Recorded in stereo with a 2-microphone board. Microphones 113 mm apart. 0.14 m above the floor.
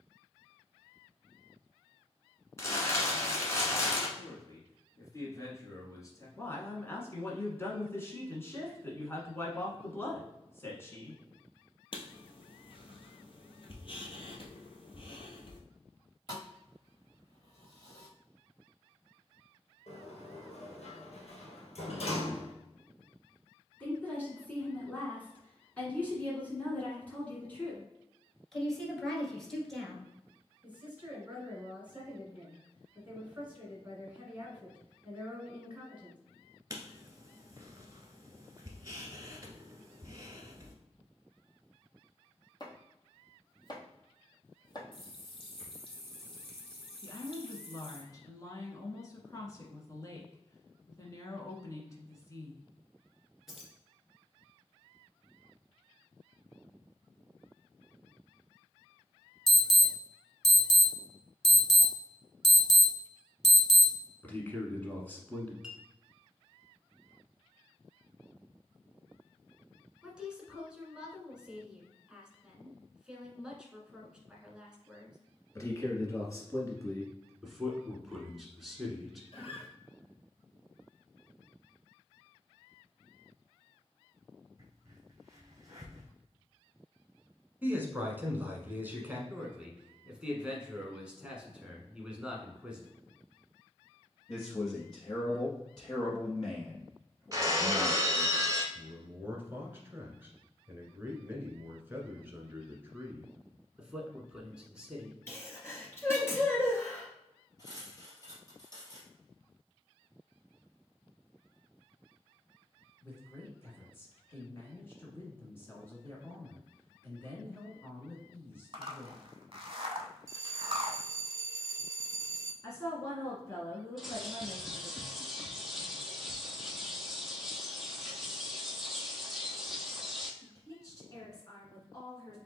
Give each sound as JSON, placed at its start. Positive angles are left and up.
{"t": 2.6, "sound": "crumpling", "side_deg": 25, "distance_m": 1.4}
{"t": 4.2, "sound": "a man speaking", "side_deg": 30, "distance_m": 1.8}
{"t": 6.4, "sound": "a man speaking", "side_deg": 20, "distance_m": 1.4}
{"t": 11.9, "sound": "writing", "side_deg": 50, "distance_m": 1.1}
{"t": 16.3, "sound": "a thud", "side_deg": 35, "distance_m": 2.5}
{"t": 19.9, "sound": "a sliding door", "side_deg": 70, "distance_m": 1.6}
{"t": 23.8, "sound": "a woman speaking", "side_deg": 15, "distance_m": 1.6}
{"t": 28.5, "sound": "a woman speaking", "side_deg": 5, "distance_m": 1.7}
{"t": 30.6, "sound": "a woman speaking", "side_deg": -15, "distance_m": 1.7}
{"t": 36.7, "sound": "writing", "side_deg": -30, "distance_m": 1.1}
{"t": 42.6, "sound": "chopping", "side_deg": 40, "distance_m": 1.3}
{"t": 44.9, "sound": "a running tap", "side_deg": 50, "distance_m": 1.4}
{"t": 47.0, "sound": "a woman speaking", "side_deg": 30, "distance_m": 1.3}
{"t": 53.5, "sound": "keys jangling", "side_deg": -5, "distance_m": 1.5}
{"t": 59.5, "sound": "an alarm", "side_deg": 5, "distance_m": 1.3}
{"t": 64.2, "sound": "a man speaking", "side_deg": 15, "distance_m": 1.1}
{"t": 65.6, "sound": "a clink", "side_deg": -5, "distance_m": 1.2}
{"t": 70.0, "sound": "a woman speaking", "side_deg": -5, "distance_m": 1.2}
{"t": 75.5, "sound": "a man speaking", "side_deg": 30, "distance_m": 1.6}
{"t": 77.4, "sound": "a man speaking", "side_deg": 0, "distance_m": 1.5}
{"t": 79.3, "sound": "a guitar", "side_deg": 60, "distance_m": 1.2}
{"t": 84.6, "sound": "a crack", "side_deg": -35, "distance_m": 1.3}
{"t": 87.6, "sound": "a man speaking", "side_deg": -15, "distance_m": 1.1}
{"t": 89.3, "sound": "a man speaking", "side_deg": -10, "distance_m": 1.2}
{"t": 94.3, "sound": "a man speaking", "side_deg": 45, "distance_m": 1.4}
{"t": 97.3, "sound": "breaking glass", "side_deg": -30, "distance_m": 0.8}
{"t": 98.8, "sound": "a man speaking", "side_deg": -20, "distance_m": 1.3}
{"t": 103.8, "sound": "a man speaking", "side_deg": -10, "distance_m": 1.1}
{"t": 105.3, "sound": "a sneeze", "side_deg": 20, "distance_m": 1.7}
{"t": 107.6, "sound": "cutlery clinking", "side_deg": 35, "distance_m": 2.0}
{"t": 113.0, "sound": "a man speaking", "side_deg": 20, "distance_m": 1.6}
{"t": 118.7, "sound": "a zipper", "side_deg": -50, "distance_m": 1.0}
{"t": 120.3, "sound": "a bell", "side_deg": -30, "distance_m": 0.6}
{"t": 122.6, "sound": "a woman speaking", "side_deg": 30, "distance_m": 1.3}
{"t": 124.0, "sound": "a bird", "side_deg": -5, "distance_m": 0.8}
{"t": 130.4, "sound": "a woman speaking", "side_deg": 35, "distance_m": 1.9}